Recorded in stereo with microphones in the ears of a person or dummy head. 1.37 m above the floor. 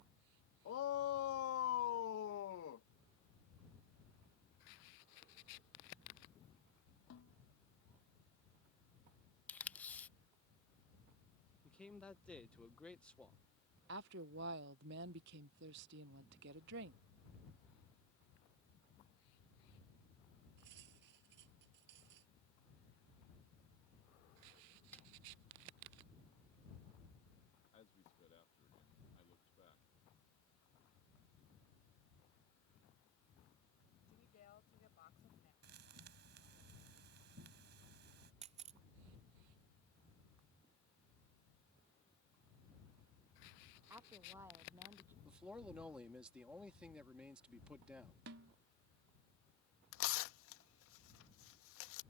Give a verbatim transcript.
Oo! We came that day to a great swamp. After a while, the man became thirsty and went to get a drink. As we sped after him, I looked back. Jimmy Dale took a box of snacks. After a while, the man became... The floor linoleum is the only thing that remains to be put down.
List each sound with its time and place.
0.7 s a shout: 60° left (ahead or behind)
7.1 s a snare drum: 65° left (ahead or behind)
9.5 s tape being pulled: 5° left (ahead or behind)
11.6 s a man speaking: 15° left (ahead or behind)
13.9 s a woman speaking: 60° right (ahead or behind)
20.6 s cutlery clinking: 60° right (ahead or behind)
24.9 s a snare drum: 15° left (ahead or behind)
27.7 s a man speaking: 25° left (ahead or behind)
34.1 s a woman speaking: 40° left (ahead or behind)
35.6 s a thud: 70° right (ahead or behind)
38.4 s a camera shutter: 45° right (ahead or behind)
43.9 s a woman speaking: 20° right (ahead or behind)
45.2 s a man speaking: centre (ahead or behind)
48.3 s a snare drum: 55° right (ahead or behind)
49.9 s tearing paper: 75° left (ahead or behind)